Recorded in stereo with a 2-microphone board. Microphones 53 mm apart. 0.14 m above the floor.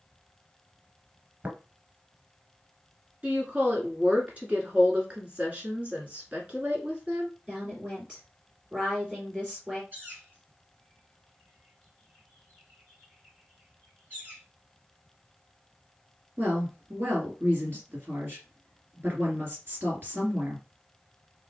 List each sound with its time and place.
1.4 s tapping: 35° right (ahead or behind), 1.3 m
3.2 s a woman speaking: 25° right (ahead or behind), 1.6 m
7.5 s a woman speaking: 20° right (ahead or behind), 2.5 m
9.9 s a bird: 35° right (ahead or behind), 2.5 m
16.4 s a woman speaking: 40° right (ahead or behind), 2.5 m